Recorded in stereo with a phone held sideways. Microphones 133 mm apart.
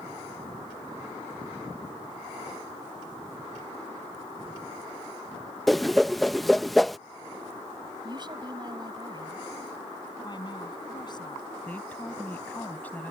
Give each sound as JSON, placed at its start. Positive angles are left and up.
{"t": 5.7, "sound": "a whoosh", "side_deg": 0}
{"t": 8.0, "sound": "a woman speaking", "side_deg": -35}
{"t": 10.2, "sound": "a woman speaking", "side_deg": 35}
{"t": 11.7, "sound": "a woman speaking", "side_deg": 10}